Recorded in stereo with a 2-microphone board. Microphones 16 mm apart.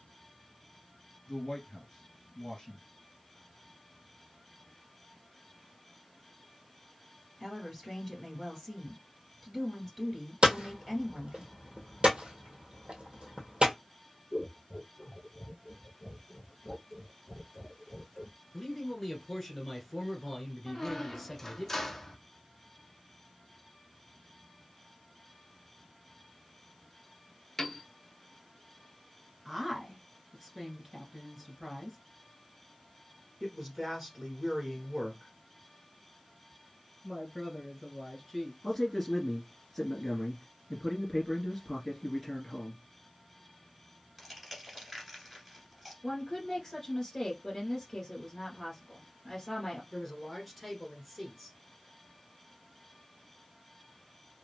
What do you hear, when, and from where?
1.3 s a man speaking: 30° left (ahead or behind), 2 m
7.4 s a woman speaking: 5° right (ahead or behind), 2.5 m
10.4 s hammering: 70° right (ahead or behind), 1.1 m
14.3 s scissors: 15° left (ahead or behind), 1.3 m
18.5 s a man speaking: 15° left (ahead or behind), 1.1 m
20.7 s a squeak: 15° left (ahead or behind), 0.5 m
27.6 s a piano: 30° left (ahead or behind), 0.5 m
29.4 s a woman speaking: 5° right (ahead or behind), 1.3 m
33.4 s a man speaking: 10° right (ahead or behind), 1.3 m
37.0 s a woman speaking: centre (ahead or behind), 1.3 m
38.6 s a man speaking: 10° left (ahead or behind), 1.8 m
44.2 s crushing: 10° right (ahead or behind), 1.8 m
46.0 s a woman speaking: 10° left (ahead or behind), 1.4 m
49.9 s a man speaking: 5° left (ahead or behind), 1.3 m